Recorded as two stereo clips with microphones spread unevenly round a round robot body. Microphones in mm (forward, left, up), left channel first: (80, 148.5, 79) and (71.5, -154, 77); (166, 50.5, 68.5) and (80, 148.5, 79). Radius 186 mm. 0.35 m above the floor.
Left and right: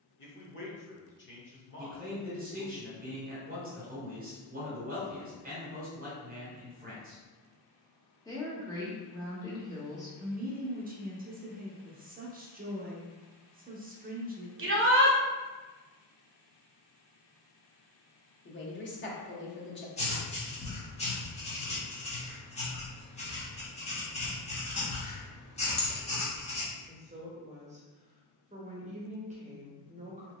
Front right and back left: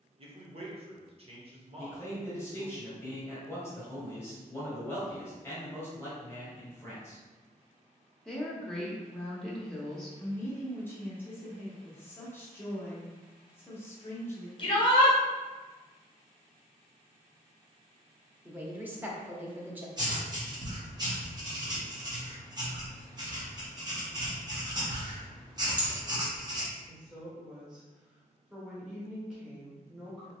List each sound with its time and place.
0.2 s a man speaking: 115° left, 1.1 m
1.8 s a man speaking: 85° right, 1.5 m
8.2 s a woman speaking: 25° left, 0.8 m
10.2 s a woman speaking: 90° right, 0.9 m
14.6 s a shout: 70° right, 1.1 m
18.4 s a woman speaking: 55° left, 1.0 m
20.0 s writing: 125° left, 1.3 m
26.9 s a woman speaking: 145° right, 1.0 m